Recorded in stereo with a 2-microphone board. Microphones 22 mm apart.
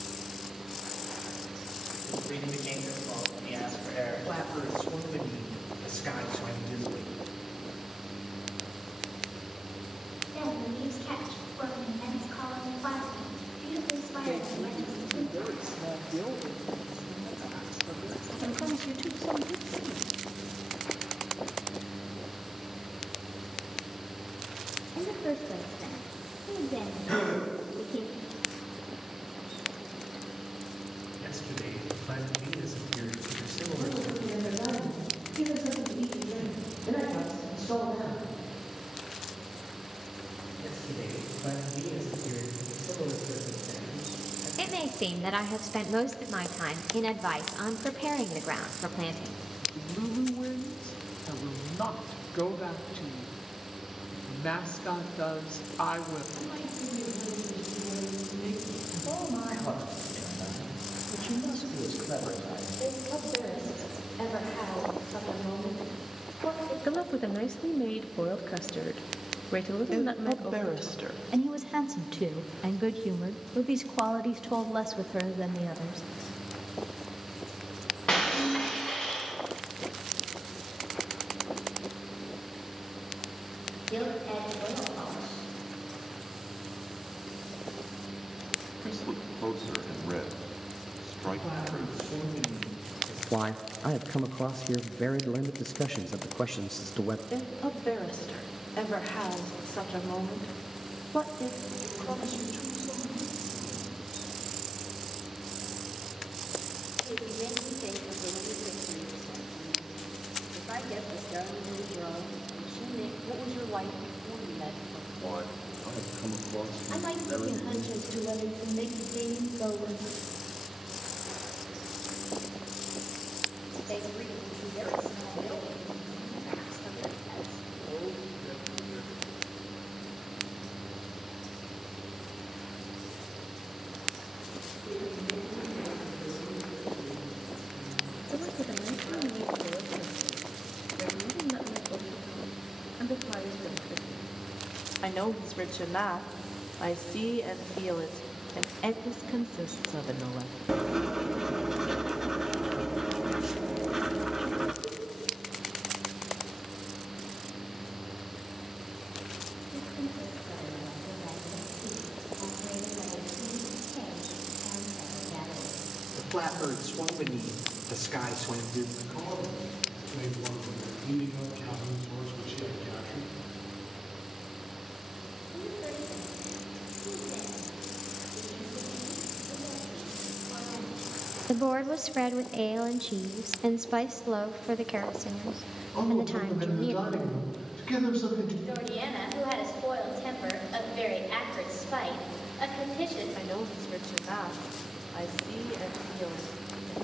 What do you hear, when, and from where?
2.1 s a man speaking: 80° left, 5.5 m
4.1 s a man speaking: 80° left, 3.5 m
10.3 s a woman speaking: 50° left (ahead or behind), 8 m
14.2 s a woman speaking: 60° right (ahead or behind), 1.6 m
18.3 s a woman speaking: 25° left (ahead or behind), 1.5 m
24.9 s a woman speaking: 40° left (ahead or behind), 1.1 m
27.1 s a gasp: 65° left (ahead or behind), 5 m
31.2 s a man speaking: 15° left (ahead or behind), 6.5 m
33.8 s a man speaking: 35° left (ahead or behind), 7 m
40.6 s a man speaking: 35° left (ahead or behind), 3.5 m
44.6 s a woman speaking: centre (ahead or behind), 0.6 m
49.6 s a woman speaking: 65° left (ahead or behind), 0.9 m
56.3 s a woman speaking: 55° left (ahead or behind), 7 m
58.9 s a man speaking: 80° left, 3 m
62.8 s a woman speaking: 75° left (ahead or behind), 2.5 m
66.8 s a woman speaking: 45° left (ahead or behind), 0.7 m
69.9 s a woman speaking: 30° right (ahead or behind), 0.9 m
71.3 s a woman speaking: 25° right (ahead or behind), 0.7 m
78.1 s breaking glass: 75° left (ahead or behind), 6.5 m
83.8 s a woman speaking: 70° left (ahead or behind), 4 m
88.8 s a man speaking: 10° right (ahead or behind), 1.0 m
91.2 s a man speaking: 60° left (ahead or behind), 5.5 m
93.3 s a man speaking: 15° left (ahead or behind), 0.5 m
97.3 s a woman speaking: 70° left (ahead or behind), 1.5 m
101.7 s a woman speaking: 45° left (ahead or behind), 4.5 m
107.0 s a woman speaking: 35° right (ahead or behind), 1.8 m
113.2 s a woman speaking: 45° right (ahead or behind), 2 m
115.2 s a man speaking: 35° left (ahead or behind), 1.6 m
116.9 s a woman speaking: 80° left, 2.5 m
123.9 s a woman speaking: 80° left, 3 m
127.9 s a man speaking: 10° left (ahead or behind), 3 m
134.8 s a woman speaking: 30° left (ahead or behind), 6.5 m
138.3 s a woman speaking: 35° left (ahead or behind), 0.9 m
145.0 s a woman speaking: 55° left (ahead or behind), 0.7 m
149.0 s a woman speaking: 45° right (ahead or behind), 0.5 m
150.7 s writing: 15° right (ahead or behind), 0.6 m
154.8 s a cowbell: 20° right (ahead or behind), 2.5 m
159.7 s a woman speaking: 75° left (ahead or behind), 6 m
166.2 s a man speaking: 25° left (ahead or behind), 2.5 m
168.9 s a man speaking: 45° left (ahead or behind), 7 m
175.5 s a woman speaking: 70° left (ahead or behind), 8 m
181.5 s a woman speaking: 25° right (ahead or behind), 0.5 m
185.9 s a man speaking: 70° left (ahead or behind), 6.5 m
188.7 s a woman speaking: 45° left (ahead or behind), 4.5 m
193.3 s a woman speaking: 25° left (ahead or behind), 1.0 m